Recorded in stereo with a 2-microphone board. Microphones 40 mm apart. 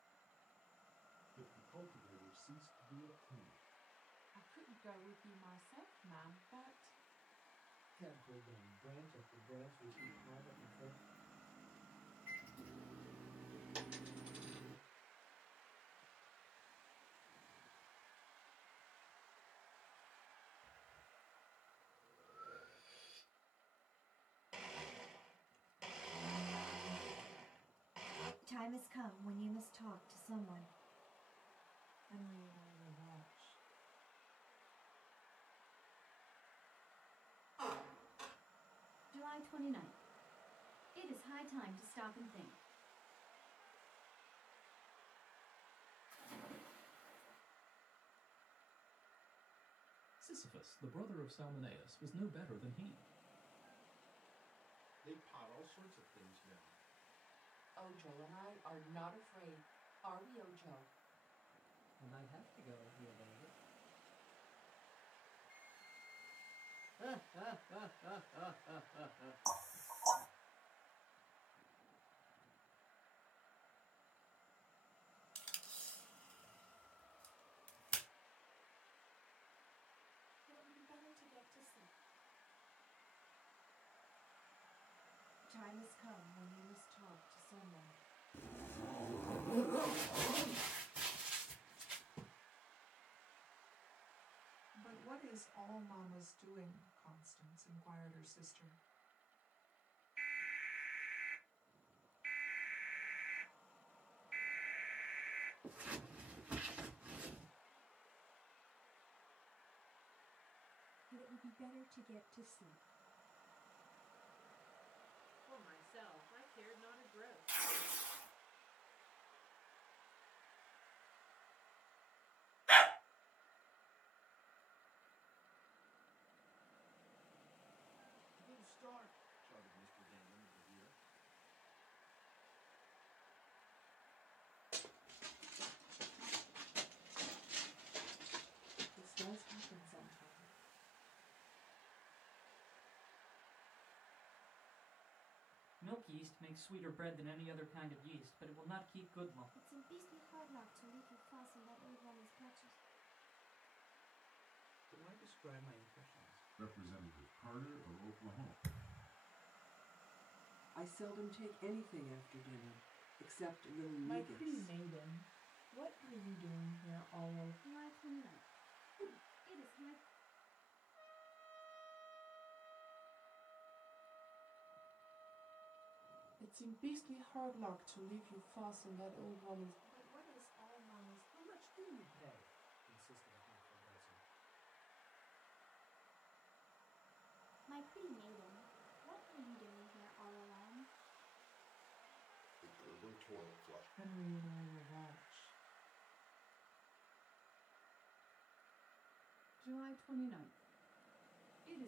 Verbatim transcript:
If the cultivator ceased to be obtained. I couldn't go with you myself, ma'am, but... Kept pulled down branch after branch which he climbed up and fell. Time has come when you must talk to someone. And read on your watch. July twenty-ninth. It is high time to stop and think. Sisyphus, the brother of Salmoneus, was no better than he. They pot all sorts of things now. Ojo and I are not afraid, are we, Ojo? I might have to go with you, baby. It would be better to get to sleep. Time has come when you must talk to someone. But what is all Mama's doing, Constance? Inquired her sister. It would be better to get to sleep. For myself, I cared not a gross. Start, shouted Mister Damon at the ear. This does happen sometimes. Milk yeast makes sweeter bread than any other kind of yeast, but it will not keep good milk. It's a beastly hard luck to leave your fuss in that old woman's clutches. Do I describe my impressions? Representative Carter of Oklahoma. I seldom take anything after dinner, except a little My negus. Pretty maiden, what are you doing here all over? July twenty-ninth. It is high. It seemed beastly hard luck to leave you fast in that old woman's... But what is all Mama's... How much do you pay? Insisted Uncle Bessie. My pretty maiden, what are you doing here all alone? The gurgling toilet flush. Henry and I will watch. July twenty-ninth. It is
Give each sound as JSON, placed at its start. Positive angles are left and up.
{"t": 1.4, "sound": "a man speaking", "side_deg": -40, "distance_m": 1.9}
{"t": 4.3, "sound": "a woman speaking", "side_deg": -20, "distance_m": 1.2}
{"t": 8.0, "sound": "a man speaking", "side_deg": -25, "distance_m": 2.0}
{"t": 9.9, "sound": "a microwave", "side_deg": -45, "distance_m": 1.8}
{"t": 13.8, "sound": "a dropped coin", "side_deg": -30, "distance_m": 2.5}
{"t": 20.6, "sound": "breathing", "side_deg": -10, "distance_m": 1.8}
{"t": 24.5, "sound": "a blender", "side_deg": -15, "distance_m": 0.7}
{"t": 28.4, "sound": "a woman speaking", "side_deg": -5, "distance_m": 2.5}
{"t": 32.1, "sound": "a woman speaking", "side_deg": -10, "distance_m": 1.5}
{"t": 37.6, "sound": "a squeak", "side_deg": -15, "distance_m": 1.1}
{"t": 39.1, "sound": "a woman speaking", "side_deg": -40, "distance_m": 1.2}
{"t": 46.1, "sound": "a splash", "side_deg": -40, "distance_m": 2.0}
{"t": 50.2, "sound": "a man speaking", "side_deg": -15, "distance_m": 1.1}
{"t": 55.0, "sound": "a man speaking", "side_deg": -30, "distance_m": 2.0}
{"t": 57.8, "sound": "a woman speaking", "side_deg": 15, "distance_m": 1.2}
{"t": 62.0, "sound": "a man speaking", "side_deg": -15, "distance_m": 2.0}
{"t": 65.5, "sound": "a flute", "side_deg": -40, "distance_m": 1.3}
{"t": 67.0, "sound": "laughter", "side_deg": -30, "distance_m": 1.0}
{"t": 69.5, "sound": "knocking", "side_deg": 5, "distance_m": 0.6}
{"t": 75.3, "sound": "tape being pulled", "side_deg": 30, "distance_m": 0.8}
{"t": 80.5, "sound": "a woman speaking", "side_deg": -10, "distance_m": 2.0}
{"t": 85.4, "sound": "a woman speaking", "side_deg": -5, "distance_m": 1.8}
{"t": 88.3, "sound": "a zipper", "side_deg": 65, "distance_m": 0.7}
{"t": 89.8, "sound": "crumpling", "side_deg": -20, "distance_m": 1.9}
{"t": 94.7, "sound": "a woman speaking", "side_deg": -15, "distance_m": 1.7}
{"t": 100.2, "sound": "an alarm", "side_deg": -20, "distance_m": 3.0}
{"t": 105.6, "sound": "scissors", "side_deg": -35, "distance_m": 1.6}
{"t": 111.1, "sound": "a woman speaking", "side_deg": 5, "distance_m": 2.0}
{"t": 115.5, "sound": "a woman speaking", "side_deg": -5, "distance_m": 3.0}
{"t": 117.5, "sound": "tearing paper", "side_deg": -40, "distance_m": 1.0}
{"t": 122.7, "sound": "a dog barking", "side_deg": 30, "distance_m": 0.6}
{"t": 128.4, "sound": "a man speaking", "side_deg": -20, "distance_m": 1.7}
{"t": 134.7, "sound": "running footsteps", "side_deg": -50, "distance_m": 0.9}
{"t": 139.0, "sound": "a woman speaking", "side_deg": 0, "distance_m": 1.6}
{"t": 145.8, "sound": "a man speaking", "side_deg": -40, "distance_m": 1.9}
{"t": 149.6, "sound": "a woman speaking", "side_deg": -10, "distance_m": 1.2}
{"t": 154.9, "sound": "a man speaking", "side_deg": -25, "distance_m": 2.0}
{"t": 156.6, "sound": "a man speaking", "side_deg": -35, "distance_m": 1.9}
{"t": 158.6, "sound": "a thud", "side_deg": 55, "distance_m": 0.8}
{"t": 160.8, "sound": "a woman speaking", "side_deg": -5, "distance_m": 2.5}
{"t": 164.1, "sound": "a woman speaking", "side_deg": 15, "distance_m": 1.6}
{"t": 167.6, "sound": "a woman speaking", "side_deg": -5, "distance_m": 2.0}
{"t": 169.0, "sound": "a whoosh", "side_deg": -70, "distance_m": 0.5}
{"t": 170.9, "sound": "a trumpet", "side_deg": -15, "distance_m": 2.0}
{"t": 176.4, "sound": "a woman speaking", "side_deg": -35, "distance_m": 1.3}
{"t": 179.8, "sound": "a woman speaking", "side_deg": 15, "distance_m": 1.6}
{"t": 181.3, "sound": "a man speaking", "side_deg": -5, "distance_m": 3.0}
{"t": 187.7, "sound": "a woman speaking", "side_deg": -5, "distance_m": 1.4}
{"t": 192.6, "sound": "a toilet flushing", "side_deg": 15, "distance_m": 0.8}
{"t": 194.0, "sound": "a woman speaking", "side_deg": -30, "distance_m": 1.3}
{"t": 199.6, "sound": "a woman speaking", "side_deg": -30, "distance_m": 1.1}